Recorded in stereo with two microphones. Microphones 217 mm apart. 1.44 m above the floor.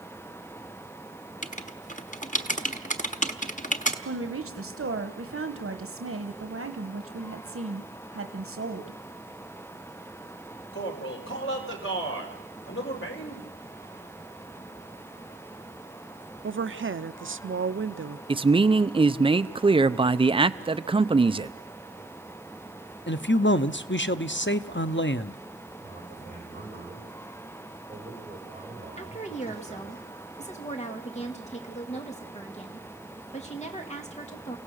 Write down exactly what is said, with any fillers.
When we reached the store, we found to our dismay that the wagon which we had seen had been sold. Corporal, call out the guard. Another bang? Overhead at the small window. Its meaning is made clear by the act that accompanies it. In a few moments, we shall be safe on land. After a year or so, Missus Wardour began to take a little notice of her again, but she never asked her to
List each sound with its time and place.
1.4 s writing: 35° left (ahead or behind), 1.0 m
4.0 s a woman speaking: 75° right (ahead or behind), 1.1 m
10.7 s a man speaking: 65° left (ahead or behind), 4 m
16.4 s a woman speaking: 65° right (ahead or behind), 0.6 m
18.3 s a man speaking: 25° right (ahead or behind), 0.7 m
23.1 s a man speaking: 55° left (ahead or behind), 0.7 m
25.8 s a man speaking: 30° right (ahead or behind), 7.5 m
29.0 s a woman speaking: 30° left (ahead or behind), 2.5 m